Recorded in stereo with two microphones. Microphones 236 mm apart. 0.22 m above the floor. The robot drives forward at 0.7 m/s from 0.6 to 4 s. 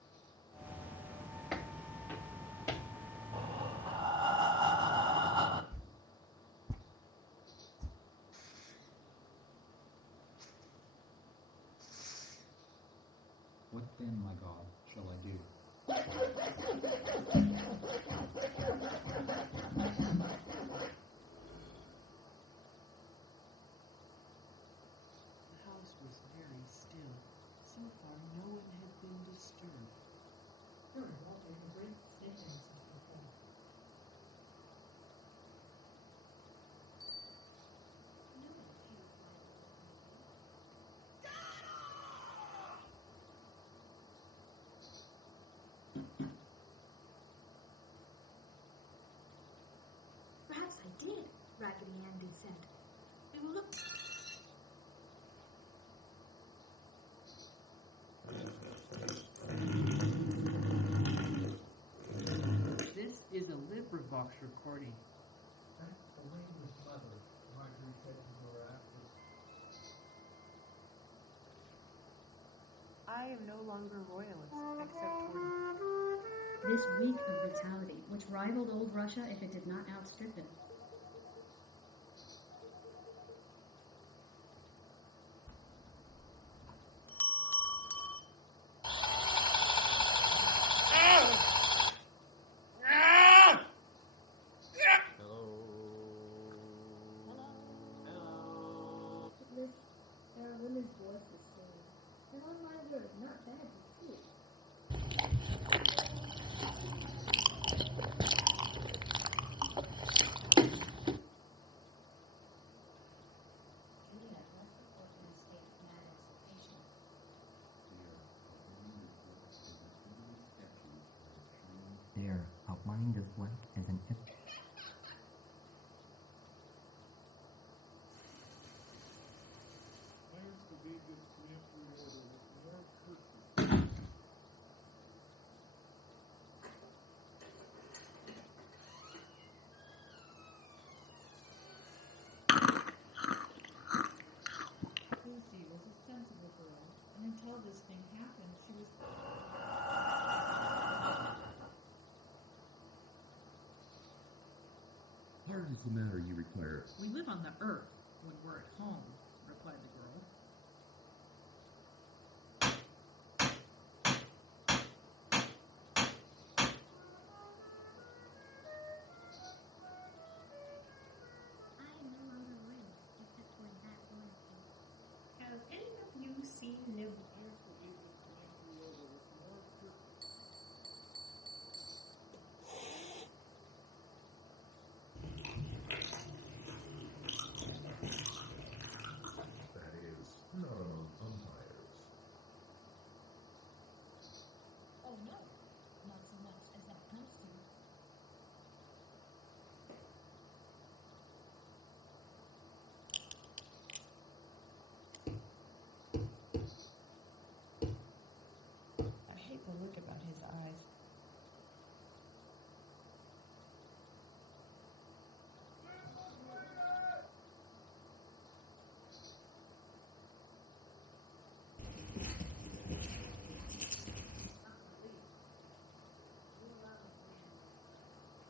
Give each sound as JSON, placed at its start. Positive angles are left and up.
{"t": 1.5, "sound": "footsteps", "side_deg": 0, "distance_m": 1.7}
{"t": 3.3, "sound": "breathing", "side_deg": -25, "distance_m": 1.3}
{"t": 5.7, "sound": "a whoosh", "side_deg": -15, "distance_m": 0.6}
{"t": 8.3, "sound": "a hiss", "side_deg": 15, "distance_m": 3.0}
{"t": 13.7, "sound": "a man speaking", "side_deg": 20, "distance_m": 2.0}
{"t": 15.9, "sound": "scissors", "side_deg": 20, "distance_m": 1.9}
{"t": 21.1, "sound": "a whoosh", "side_deg": 85, "distance_m": 6.0}
{"t": 25.5, "sound": "a woman speaking", "side_deg": 40, "distance_m": 1.2}
{"t": 30.9, "sound": "a man speaking", "side_deg": 80, "distance_m": 6.5}
{"t": 37.0, "sound": "a bicycle bell", "side_deg": 35, "distance_m": 5.0}
{"t": 38.3, "sound": "a woman speaking", "side_deg": 60, "distance_m": 6.0}
{"t": 41.2, "sound": "a shout", "side_deg": 70, "distance_m": 8.5}
{"t": 46.0, "sound": "tapping", "side_deg": 55, "distance_m": 5.5}
{"t": 50.5, "sound": "a woman speaking", "side_deg": 55, "distance_m": 2.0}
{"t": 53.7, "sound": "dishes clattering", "side_deg": -45, "distance_m": 1.7}
{"t": 58.2, "sound": "dripping", "side_deg": 70, "distance_m": 5.0}
{"t": 62.9, "sound": "a man speaking", "side_deg": 45, "distance_m": 1.5}
{"t": 65.8, "sound": "a man speaking", "side_deg": 75, "distance_m": 8.5}
{"t": 69.1, "sound": "a flute", "side_deg": 40, "distance_m": 3.0}
{"t": 73.1, "sound": "a woman speaking", "side_deg": -15, "distance_m": 1.0}
{"t": 74.5, "sound": "a flute", "side_deg": -10, "distance_m": 1.9}
{"t": 76.6, "sound": "a woman speaking", "side_deg": 55, "distance_m": 3.0}
{"t": 80.6, "sound": "a phone ringing", "side_deg": 55, "distance_m": 7.5}
{"t": 85.5, "sound": "a bell", "side_deg": 10, "distance_m": 1.2}
{"t": 88.8, "sound": "sawing", "side_deg": 20, "distance_m": 1.1}
{"t": 90.9, "sound": "a scream", "side_deg": -35, "distance_m": 1.2}
{"t": 95.1, "sound": "singing", "side_deg": 20, "distance_m": 0.5}
{"t": 99.4, "sound": "a woman speaking", "side_deg": 35, "distance_m": 5.5}
{"t": 104.9, "sound": "chewing", "side_deg": -20, "distance_m": 0.6}
{"t": 114.0, "sound": "a woman speaking", "side_deg": 80, "distance_m": 9.0}
{"t": 117.9, "sound": "a man speaking", "side_deg": 50, "distance_m": 4.0}
{"t": 122.2, "sound": "a man speaking", "side_deg": 10, "distance_m": 1.4}
{"t": 124.3, "sound": "laughter", "side_deg": 35, "distance_m": 2.5}
{"t": 128.1, "sound": "boiling", "side_deg": 75, "distance_m": 8.5}
{"t": 130.3, "sound": "a man speaking", "side_deg": 20, "distance_m": 3.5}
{"t": 133.6, "sound": "a thud", "side_deg": 50, "distance_m": 1.6}
{"t": 136.6, "sound": "a squeak", "side_deg": 80, "distance_m": 7.5}
{"t": 142.5, "sound": "chewing", "side_deg": 70, "distance_m": 0.7}
{"t": 145.2, "sound": "a woman speaking", "side_deg": 30, "distance_m": 4.0}
{"t": 149.0, "sound": "breathing", "side_deg": 75, "distance_m": 5.0}
{"t": 155.5, "sound": "a man speaking", "side_deg": -55, "distance_m": 2.0}
{"t": 157.0, "sound": "a woman speaking", "side_deg": 55, "distance_m": 1.8}
{"t": 162.6, "sound": "a gunshot", "side_deg": -5, "distance_m": 1.3}
{"t": 166.9, "sound": "a flute", "side_deg": 70, "distance_m": 8.0}
{"t": 171.8, "sound": "a woman speaking", "side_deg": -55, "distance_m": 2.5}
{"t": 175.4, "sound": "a woman speaking", "side_deg": 60, "distance_m": 4.0}
{"t": 177.3, "sound": "a man speaking", "side_deg": 25, "distance_m": 5.5}
{"t": 180.2, "sound": "a bell", "side_deg": -25, "distance_m": 0.8}
{"t": 182.2, "sound": "a hiss", "side_deg": 30, "distance_m": 0.9}
{"t": 185.2, "sound": "chewing", "side_deg": 75, "distance_m": 5.0}
{"t": 189.7, "sound": "a man speaking", "side_deg": 65, "distance_m": 3.0}
{"t": 195.0, "sound": "a woman speaking", "side_deg": 5, "distance_m": 6.5}
{"t": 199.9, "sound": "a pop", "side_deg": 60, "distance_m": 5.5}
{"t": 203.1, "sound": "a crack", "side_deg": -30, "distance_m": 1.1}
{"t": 205.3, "sound": "a thud", "side_deg": 35, "distance_m": 3.0}
{"t": 209.3, "sound": "a woman speaking", "side_deg": -25, "distance_m": 1.6}
{"t": 215.8, "sound": "a shout", "side_deg": 55, "distance_m": 7.5}
{"t": 221.8, "sound": "tearing paper", "side_deg": 35, "distance_m": 5.0}
{"t": 224.6, "sound": "a woman speaking", "side_deg": 75, "distance_m": 7.5}